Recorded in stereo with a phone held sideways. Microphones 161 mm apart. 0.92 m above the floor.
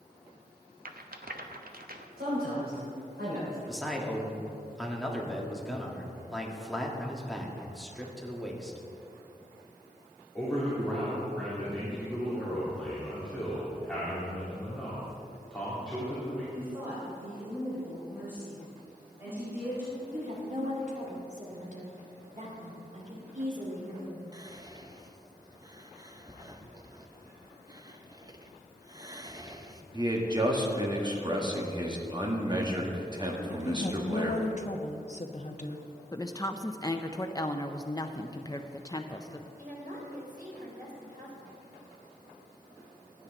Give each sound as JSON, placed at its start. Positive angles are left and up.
{"t": 0.8, "sound": "a rattle", "side_deg": -65, "distance_m": 0.9}
{"t": 2.2, "sound": "a man speaking", "side_deg": -80, "distance_m": 4.5}
{"t": 3.7, "sound": "a man speaking", "side_deg": 0, "distance_m": 1.8}
{"t": 10.3, "sound": "a man speaking", "side_deg": 5, "distance_m": 3.0}
{"t": 16.5, "sound": "a woman speaking", "side_deg": -15, "distance_m": 4.5}
{"t": 20.0, "sound": "a woman speaking", "side_deg": -50, "distance_m": 2.5}
{"t": 24.3, "sound": "whispering", "side_deg": -25, "distance_m": 0.9}
{"t": 29.9, "sound": "a man speaking", "side_deg": -25, "distance_m": 1.7}
{"t": 33.5, "sound": "a woman speaking", "side_deg": 45, "distance_m": 1.0}
{"t": 36.1, "sound": "a woman speaking", "side_deg": 25, "distance_m": 0.6}
{"t": 39.6, "sound": "a woman speaking", "side_deg": -60, "distance_m": 3.5}